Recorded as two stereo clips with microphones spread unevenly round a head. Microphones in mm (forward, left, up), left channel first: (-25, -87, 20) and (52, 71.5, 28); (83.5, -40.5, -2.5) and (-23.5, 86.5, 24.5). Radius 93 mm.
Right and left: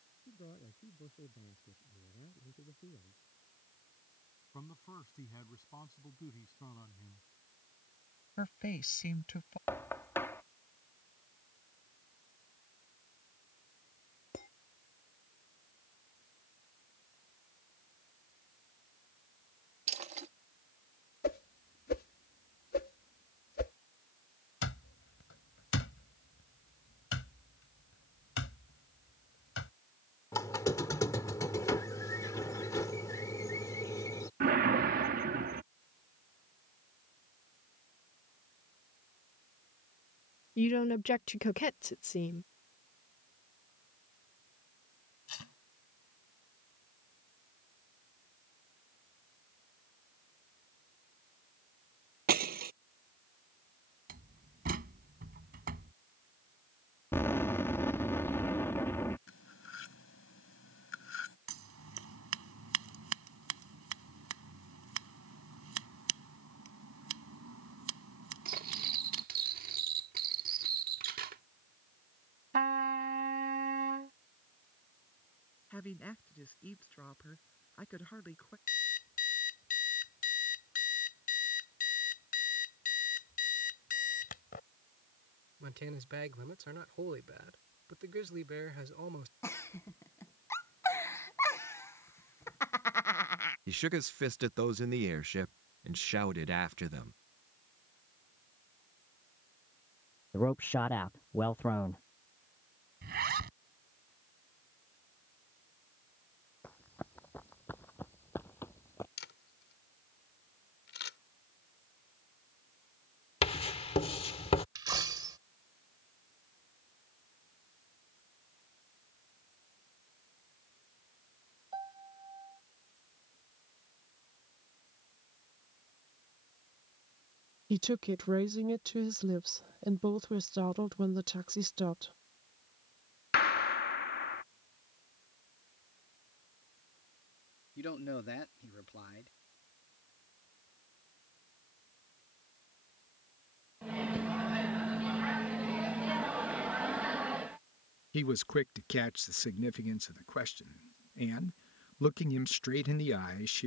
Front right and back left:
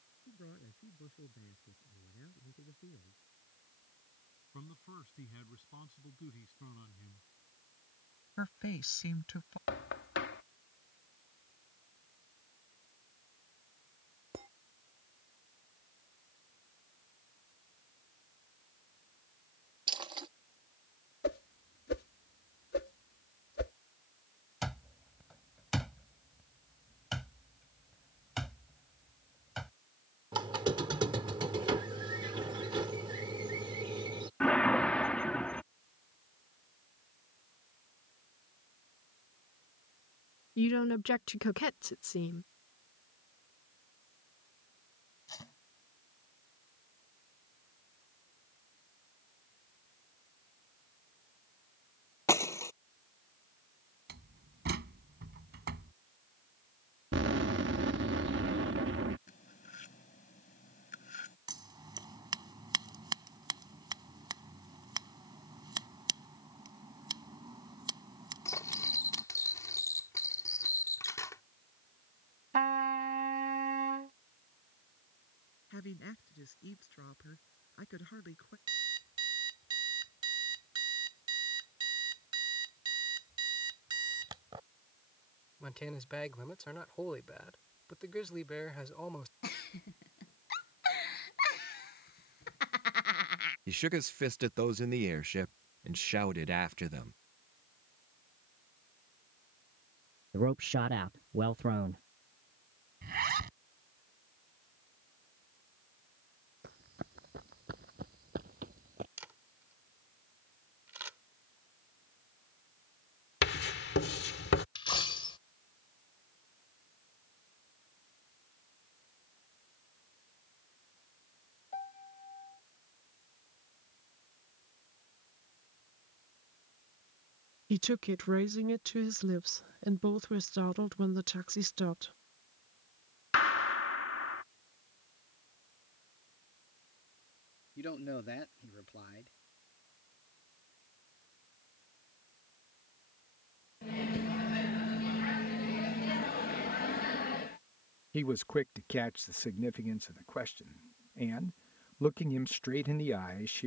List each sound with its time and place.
0.3 s a man speaking: 55° right
4.5 s a man speaking: 45° right
8.4 s a woman speaking: 70° right
9.7 s knocking: 40° right
14.3 s a clink: 165° right
19.9 s a dropped coin: 100° left
21.2 s a whoosh: 80° right
24.6 s an alarm clock: 140° right
30.3 s a squeak: 175° left
34.4 s a whoosh: 40° left
40.6 s a woman speaking: 65° right
45.3 s tape being pulled: 125° right
52.3 s breaking glass: 25° left
54.1 s a door slam: 110° left
57.1 s an explosion: 165° left
59.3 s cutlery clinking: 105° right
61.5 s scissors: 65° left
68.5 s cutlery clinking: 25° left
72.5 s a trumpet: 105° left
75.7 s a woman speaking: 35° right
78.7 s an alarm clock: 165° right
85.6 s a man speaking: 40° left
89.4 s a giggle: 40° right
93.7 s a man speaking: 95° left
100.3 s a man speaking: 170° left
103.0 s a zipper: 105° left
106.6 s running footsteps: 160° left; by 109.1 s 165° left
109.2 s a camera shutter: 150° right
113.4 s writing: 65° right
114.8 s a dropped coin: 10° left
121.7 s a piano: straight ahead
127.7 s a woman speaking: 130° left
133.3 s a gunshot: 80° right
137.8 s a man speaking: 90° right
143.8 s a microwave: 20° right
148.1 s a man speaking: 130° right